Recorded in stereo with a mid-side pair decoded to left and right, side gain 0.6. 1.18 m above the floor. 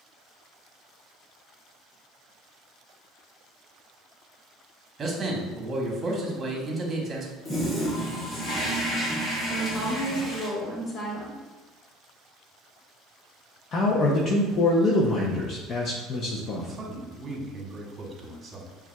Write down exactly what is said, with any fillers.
Just then, a warrior forced his way into the exact... The mountains roll in silence. How are the two poor little minders? Asked Missus Buff. Funny, we came very close to my son.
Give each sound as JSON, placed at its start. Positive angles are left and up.
{"t": 5.0, "sound": "a man speaking", "azimuth_deg": -25, "distance_m": 1.0}
{"t": 7.5, "sound": "a toilet flushing", "azimuth_deg": 35, "distance_m": 1.8}
{"t": 9.5, "sound": "a woman speaking", "azimuth_deg": 40, "distance_m": 1.7}
{"t": 13.7, "sound": "a man speaking", "azimuth_deg": 50, "distance_m": 0.6}
{"t": 16.7, "sound": "a man speaking", "azimuth_deg": -30, "distance_m": 1.1}